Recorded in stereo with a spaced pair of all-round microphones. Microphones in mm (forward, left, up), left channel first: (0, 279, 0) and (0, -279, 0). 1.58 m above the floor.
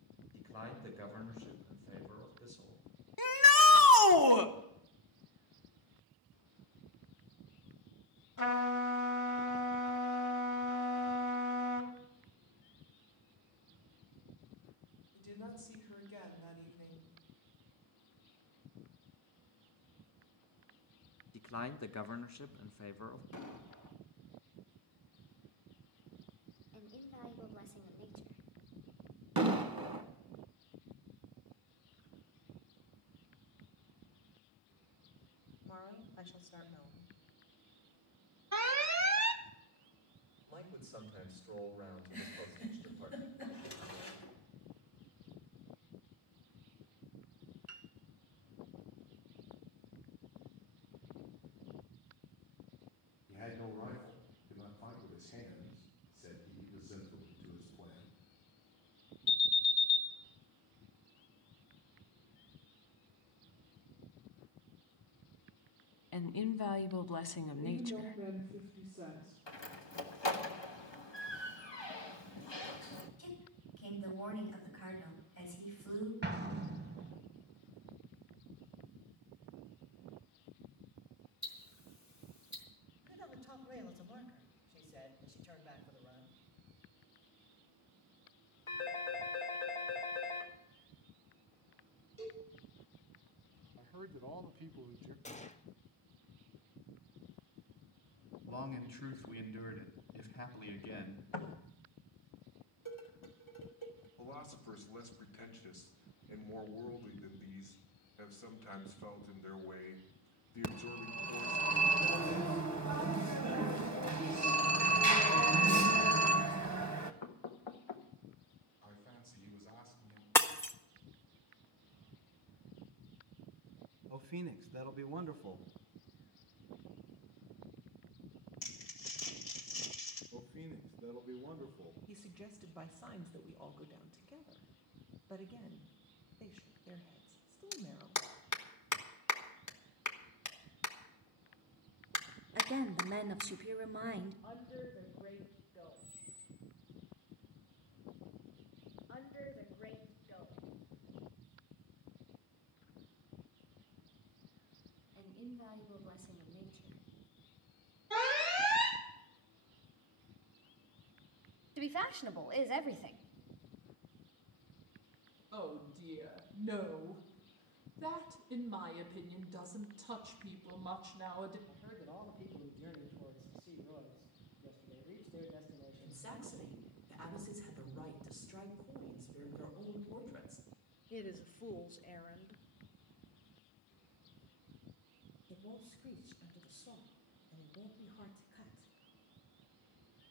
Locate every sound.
0.3 s a man speaking: 5° right (ahead or behind), 6 m
3.2 s a shout: 35° left (ahead or behind), 1.1 m
8.4 s a trumpet: 30° left (ahead or behind), 2 m
15.1 s a woman speaking: 35° left (ahead or behind), 5 m
21.3 s a man speaking: 30° left (ahead or behind), 0.6 m
23.3 s an explosion: 30° left (ahead or behind), 1.3 m
26.7 s a woman speaking: 65° left (ahead or behind), 1.5 m
29.4 s an explosion: 40° right (ahead or behind), 1.0 m
35.6 s a woman speaking: 50° left (ahead or behind), 1.8 m
38.5 s an alarm: 30° right (ahead or behind), 0.6 m
40.5 s a man speaking: 85° left, 5 m
42.1 s a giggle: 15° left (ahead or behind), 6.5 m
43.4 s a drawer: 45° left (ahead or behind), 1.9 m
47.7 s a piano: 30° right (ahead or behind), 0.8 m
53.3 s a man speaking: 15° left (ahead or behind), 4.5 m
59.3 s an alarm: 55° left (ahead or behind), 1.7 m
66.1 s a woman speaking: 40° left (ahead or behind), 0.7 m
67.6 s a woman speaking: 15° right (ahead or behind), 3.5 m
69.5 s a door slam: 45° left (ahead or behind), 1.2 m
73.2 s a woman speaking: 25° left (ahead or behind), 9.5 m
76.2 s an explosion: 15° right (ahead or behind), 1.2 m
81.4 s ticking: 30° left (ahead or behind), 3.5 m
83.0 s a man speaking: 85° left, 4.5 m
88.7 s a phone ringing: 55° left (ahead or behind), 2.5 m
92.2 s a cowbell: 10° right (ahead or behind), 7 m
93.8 s a man speaking: 40° right (ahead or behind), 0.8 m
95.2 s a gunshot: 15° left (ahead or behind), 0.6 m
98.4 s a man speaking: 20° left (ahead or behind), 1.6 m
101.3 s knocking: 55° left (ahead or behind), 1.3 m
102.8 s dishes clattering: 55° left (ahead or behind), 2.5 m
104.2 s a man speaking: 55° left (ahead or behind), 2 m
110.6 s a phone ringing: 30° right (ahead or behind), 0.9 m
117.2 s knocking: 50° left (ahead or behind), 0.9 m
118.8 s a man speaking: 15° left (ahead or behind), 7 m
120.3 s breaking glass: 5° left (ahead or behind), 0.7 m
124.1 s a man speaking: 45° right (ahead or behind), 0.9 m
128.6 s crumpling: 80° left, 2.5 m
130.3 s a man speaking: 20° right (ahead or behind), 2.5 m
132.1 s a woman speaking: centre (ahead or behind), 1.2 m
137.7 s a clap: 30° left (ahead or behind), 1.0 m
142.6 s a woman speaking: 20° right (ahead or behind), 0.6 m
144.4 s a woman speaking: 10° left (ahead or behind), 2.0 m
146.0 s a squeak: 5° left (ahead or behind), 5 m
149.1 s a woman speaking: 20° left (ahead or behind), 2 m
155.2 s a woman speaking: 10° right (ahead or behind), 2.5 m
158.1 s an alarm: 10° right (ahead or behind), 8.5 m
161.8 s a woman speaking: 35° right (ahead or behind), 0.8 m
165.5 s a woman speaking: 15° right (ahead or behind), 3 m
171.7 s a man speaking: centre (ahead or behind), 2.5 m
176.0 s a woman speaking: centre (ahead or behind), 6.5 m
181.1 s a woman speaking: 15° left (ahead or behind), 0.9 m
185.5 s a woman speaking: 20° left (ahead or behind), 1.8 m